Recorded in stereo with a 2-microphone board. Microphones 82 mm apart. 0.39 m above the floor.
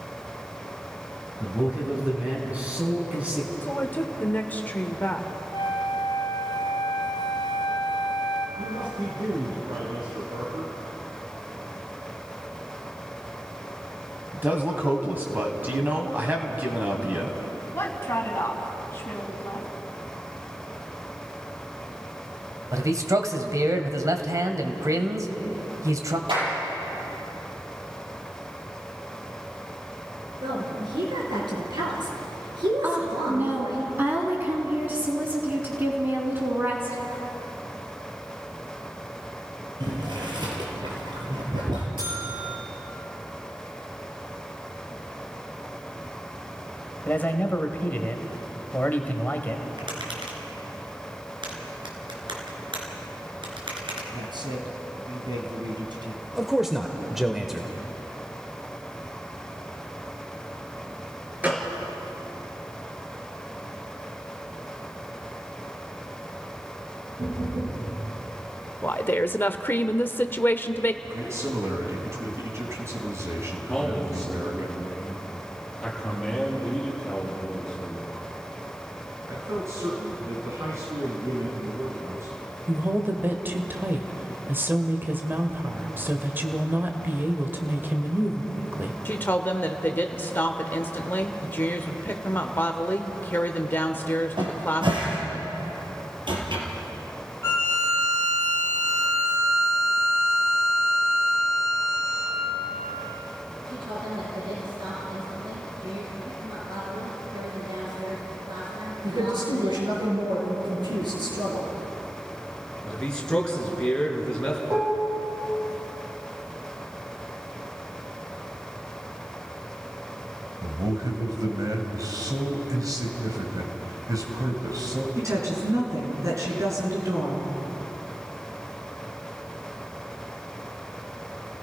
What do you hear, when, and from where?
1.4 s a man speaking: 15° right (ahead or behind), 4 m
3.6 s a woman speaking: 20° left (ahead or behind), 1.5 m
5.5 s a flute: 70° left (ahead or behind), 1.2 m
8.6 s a man speaking: 60° right (ahead or behind), 4.5 m
14.3 s a man speaking: 25° right (ahead or behind), 2.5 m
17.7 s a woman speaking: 30° left (ahead or behind), 3.5 m
22.7 s a man speaking: 45° right (ahead or behind), 1.6 m
26.3 s a clap: 80° right, 9.5 m
30.4 s a woman speaking: 65° right (ahead or behind), 5 m
32.8 s a woman speaking: 30° right (ahead or behind), 3.5 m
39.8 s boiling: 65° right (ahead or behind), 4.5 m
42.0 s a buzzer: 75° right (ahead or behind), 10 m
47.0 s a man speaking: 20° left (ahead or behind), 1.7 m
49.8 s tapping: 80° right, 3.5 m
54.1 s a man speaking: 70° right (ahead or behind), 3 m
56.4 s a man speaking: 5° right (ahead or behind), 1.0 m
61.4 s a gunshot: 20° right (ahead or behind), 3.5 m
67.2 s knocking: 75° right (ahead or behind), 9 m
68.8 s a woman speaking: 25° left (ahead or behind), 0.8 m
71.0 s a man speaking: 35° right (ahead or behind), 3.5 m
73.7 s a man speaking: centre (ahead or behind), 8.5 m
79.3 s a man speaking: 35° right (ahead or behind), 4.5 m
82.7 s a woman speaking: 25° right (ahead or behind), 1.4 m
89.0 s a woman speaking: 25° left (ahead or behind), 1.2 m
94.4 s a cupboard door: 80° right, 3.5 m
97.4 s a violin: 30° left (ahead or behind), 3 m
103.7 s a woman speaking: 70° right (ahead or behind), 6.5 m
109.0 s a woman speaking: 75° right (ahead or behind), 8 m
112.8 s a man speaking: 10° left (ahead or behind), 4.5 m
114.7 s dishes clattering: 20° right (ahead or behind), 9 m
120.6 s a man speaking: 50° right (ahead or behind), 2.5 m
125.2 s a woman speaking: 40° right (ahead or behind), 5.5 m